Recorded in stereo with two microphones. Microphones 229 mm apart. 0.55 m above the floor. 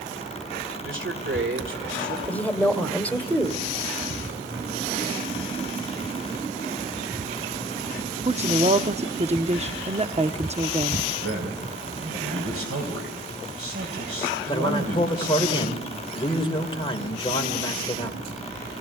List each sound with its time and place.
0.8 s a man speaking: 60° right (ahead or behind), 2 m
2.3 s a woman speaking: 15° right (ahead or behind), 1.4 m
8.2 s a woman speaking: 30° right (ahead or behind), 0.6 m
11.2 s a man speaking: 70° right (ahead or behind), 3 m
14.5 s a man speaking: 20° left (ahead or behind), 2.5 m